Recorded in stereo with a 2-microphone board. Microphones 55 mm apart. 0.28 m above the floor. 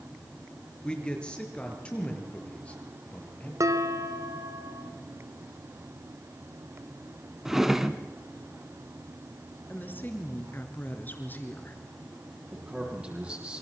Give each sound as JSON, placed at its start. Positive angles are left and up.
{"t": 0.8, "sound": "a man speaking", "side_deg": 15, "distance_m": 6.0}
{"t": 3.6, "sound": "dishes clattering", "side_deg": -75, "distance_m": 2.0}
{"t": 7.5, "sound": "a drawer", "side_deg": -10, "distance_m": 1.6}
{"t": 9.7, "sound": "a woman speaking", "side_deg": 35, "distance_m": 4.5}
{"t": 12.5, "sound": "a man speaking", "side_deg": -20, "distance_m": 8.5}